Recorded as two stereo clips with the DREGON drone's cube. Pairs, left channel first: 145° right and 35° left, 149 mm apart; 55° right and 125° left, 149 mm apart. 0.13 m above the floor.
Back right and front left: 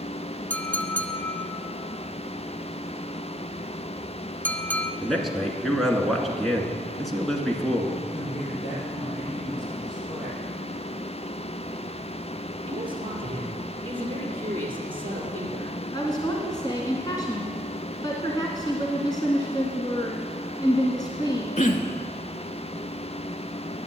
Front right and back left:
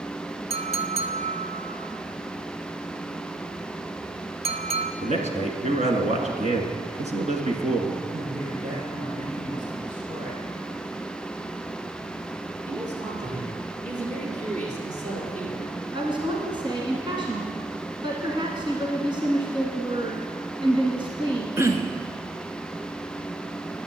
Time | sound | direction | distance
0.5 | a clink | 140° left | 1.0 m
5.0 | a man speaking | 125° left | 2 m
8.1 | a man speaking | 160° left | 5.5 m
12.7 | a man speaking | 90° left | 4.5 m
15.9 | a woman speaking | 165° left | 1.6 m
21.6 | throat clearing | 165° right | 1.2 m